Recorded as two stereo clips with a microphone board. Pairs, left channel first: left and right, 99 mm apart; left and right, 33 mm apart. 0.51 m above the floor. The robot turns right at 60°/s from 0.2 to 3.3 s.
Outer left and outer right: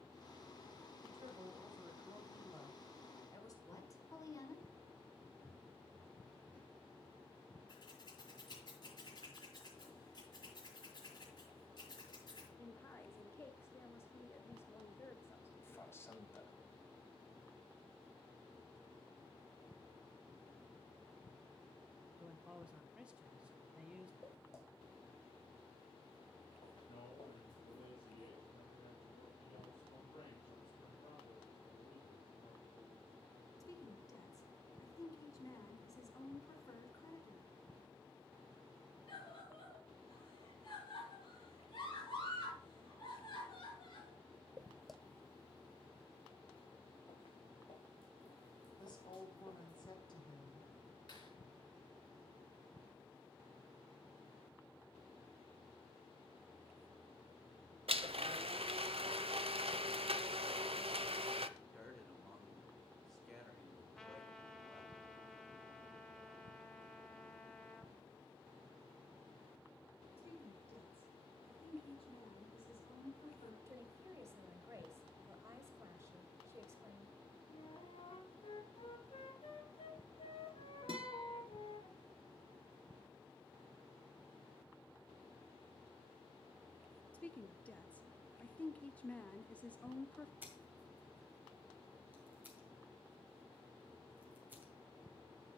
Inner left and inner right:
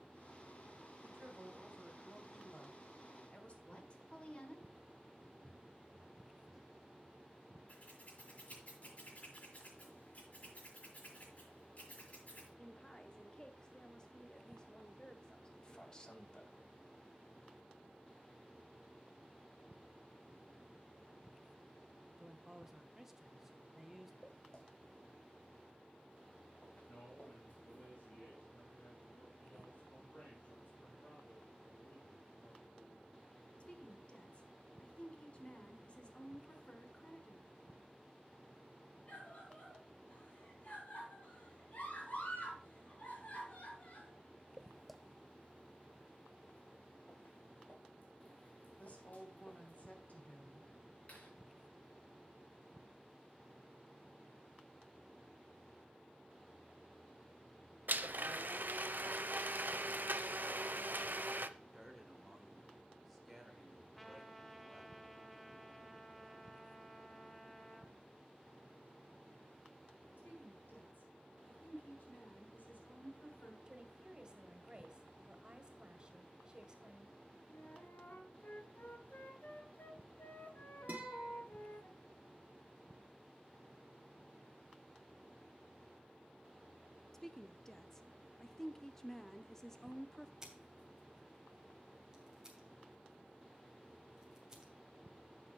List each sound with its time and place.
1.0 s a woman speaking: 95° right, 2.5 m; by 3.5 s 45° left, 2.5 m
3.6 s a woman speaking: 35° left (ahead or behind), 2 m
5.4 s footsteps: 40° right (ahead or behind), 1.5 m; by 8.7 s 15° left (ahead or behind), 3 m
7.7 s scissors: 50° left (ahead or behind), 6 m
12.6 s a woman speaking: 25° left (ahead or behind), 0.7 m
15.6 s a man speaking: 25° left (ahead or behind), 1.1 m
22.2 s a man speaking: 10° right (ahead or behind), 0.7 m
24.2 s footsteps: 20° left (ahead or behind), 1.9 m; by 27.9 s 50° left (ahead or behind), 5.5 m
26.9 s a man speaking: 65° left (ahead or behind), 4 m
33.6 s a woman speaking: 35° left (ahead or behind), 1.7 m
39.1 s a scream: 45° left (ahead or behind), 5.5 m
44.6 s footsteps: 20° right (ahead or behind), 0.6 m; by 49.8 s 65° left (ahead or behind), 3.5 m
48.8 s a woman speaking: 50° left (ahead or behind), 3 m
51.1 s a clap: 50° left (ahead or behind), 5.5 m
57.9 s a blender: 75° right (ahead or behind), 0.6 m
61.6 s a man speaking: 5° left (ahead or behind), 1.9 m
64.0 s a trumpet: 5° left (ahead or behind), 0.9 m
70.2 s a woman speaking: 75° left (ahead or behind), 4.5 m
73.7 s a woman speaking: 30° right (ahead or behind), 1.7 m
77.5 s a flute: 70° left (ahead or behind), 1.1 m
80.9 s a guitar: 60° right (ahead or behind), 2.5 m
87.1 s a woman speaking: 15° left (ahead or behind), 0.6 m
90.4 s scissors: 15° right (ahead or behind), 2.5 m